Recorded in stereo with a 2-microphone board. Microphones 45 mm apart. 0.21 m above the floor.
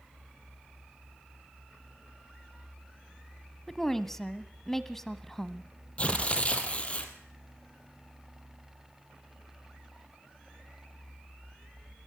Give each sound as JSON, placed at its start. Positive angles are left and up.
{"t": 3.7, "sound": "a woman speaking", "side_deg": 5, "distance_m": 1.2}
{"t": 6.0, "sound": "tearing paper", "side_deg": 25, "distance_m": 2.5}